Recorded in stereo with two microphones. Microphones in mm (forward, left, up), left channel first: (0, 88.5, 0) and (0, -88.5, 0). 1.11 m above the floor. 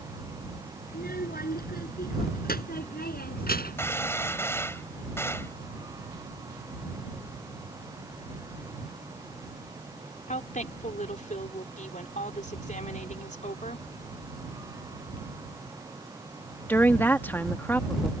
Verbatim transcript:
How thankful little Phil will be when all this examining is over. During that time, the crop will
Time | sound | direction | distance
0.9 | a child speaking | 55° left (ahead or behind) | ?
3.8 | a gunshot | 15° left (ahead or behind) | ?
10.3 | a woman speaking | 45° left (ahead or behind) | ?
16.7 | a woman speaking | 10° left (ahead or behind) | ?